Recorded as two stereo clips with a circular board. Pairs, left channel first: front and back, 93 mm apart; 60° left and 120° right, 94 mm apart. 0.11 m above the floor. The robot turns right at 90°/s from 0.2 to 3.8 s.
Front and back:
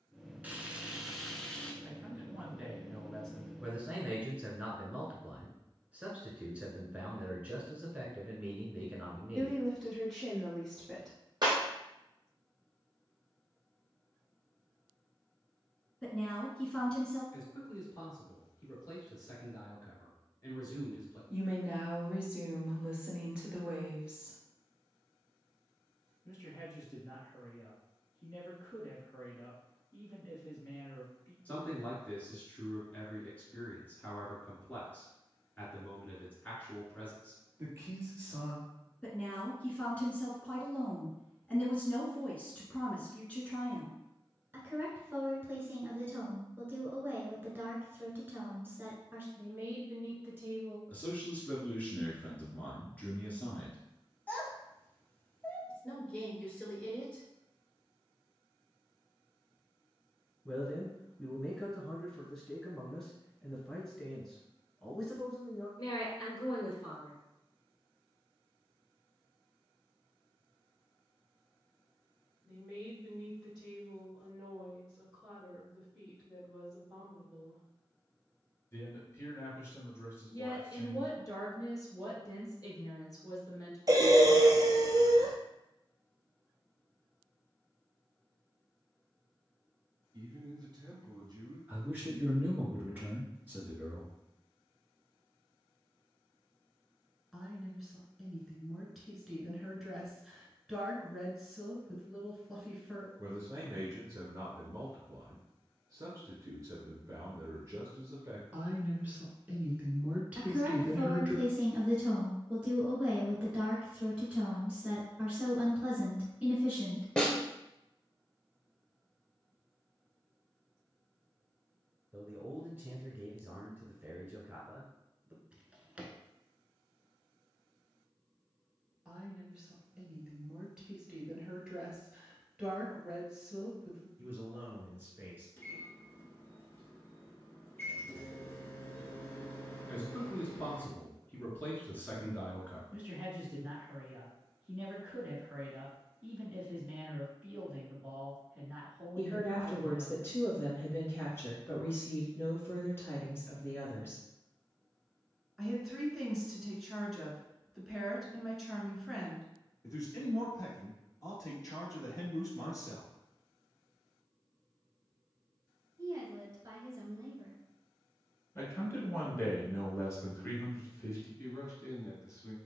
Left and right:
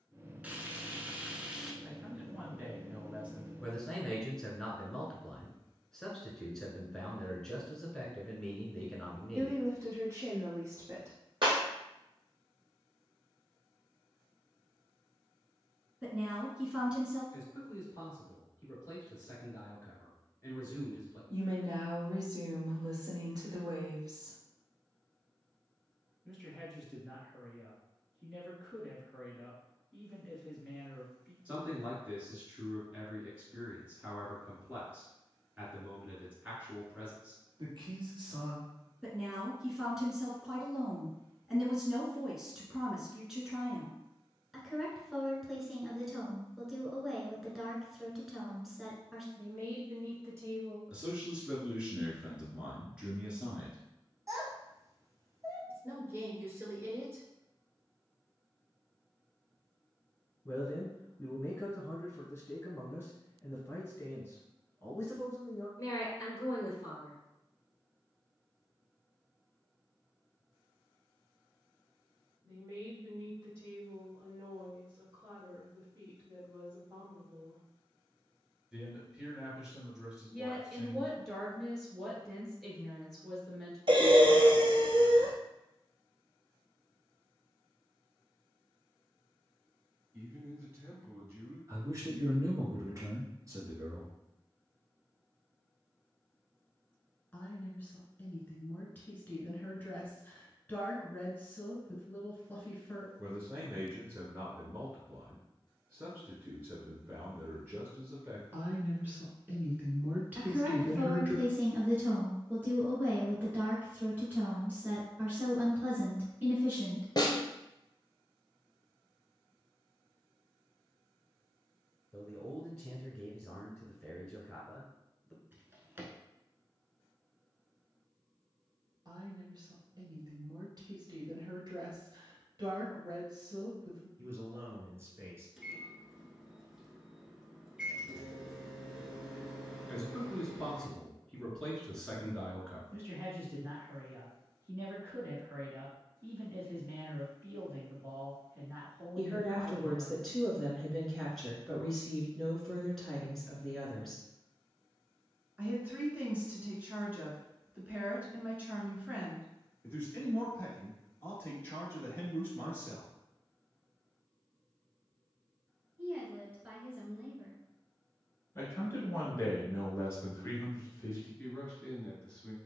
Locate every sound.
0.4 s frying: 160° right, 0.6 m; by 1.7 s 45° right, 0.6 m
1.8 s a man speaking: 160° left, 1.1 m; by 3.5 s 50° right, 1.1 m
3.6 s a man speaking: 115° left, 1.1 m; by 9.6 s 135° left, 1.1 m
9.3 s a woman speaking: 85° right, 1.4 m
11.4 s breaking glass: 140° right, 1.8 m
16.0 s a woman speaking: 65° right, 1.2 m
17.3 s a man speaking: 20° left, 1.6 m
21.3 s a woman speaking: 105° right, 1.5 m
26.2 s a man speaking: 25° right, 1.4 m
31.4 s a man speaking: 60° right, 1.5 m
37.6 s a man speaking: 125° right, 1.9 m
39.0 s a woman speaking: 45° right, 1.3 m
44.5 s a woman speaking: 155° left, 1.1 m
49.4 s a woman speaking: 130° right, 1.2 m
50.9 s a man speaking: 55° right, 1.4 m
54.3 s a child speaking: 70° right, 1.4 m
55.7 s a woman speaking: 70° right, 1.5 m
60.5 s a man speaking: 75° left, 1.4 m
65.8 s a woman speaking: 20° left, 1.8 m
72.4 s a woman speaking: 100° right, 1.7 m
78.7 s a man speaking: 40° right, 1.7 m
80.3 s a woman speaking: 25° right, 1.5 m
83.9 s breathing: 135° right, 0.7 m
90.1 s a man speaking: 170° right, 2.0 m
91.7 s a man speaking: 125° right, 1.3 m
97.3 s a woman speaking: 90° left, 1.3 m
103.2 s a man speaking: 165° right, 1.3 m
108.5 s a woman speaking: 140° right, 1.3 m
110.3 s a woman speaking: 135° right, 1.5 m
117.2 s a snare drum: 75° left, 0.8 m
122.1 s a man speaking: 145° left, 1.1 m
125.5 s a drawer: 120° right, 0.7 m
129.1 s a woman speaking: 100° right, 1.7 m
134.2 s a man speaking: 135° right, 1.3 m
135.6 s a microwave: 45° right, 1.0 m
139.9 s a man speaking: 10° right, 1.1 m
142.9 s a man speaking: 120° right, 1.3 m
149.2 s a woman speaking: 20° right, 1.5 m
155.6 s a woman speaking: 95° right, 1.1 m
159.8 s a man speaking: 10° left, 1.5 m
166.0 s a woman speaking: straight behind, 1.4 m
168.6 s a man speaking: 25° left, 1.5 m
171.4 s a man speaking: 10° right, 1.5 m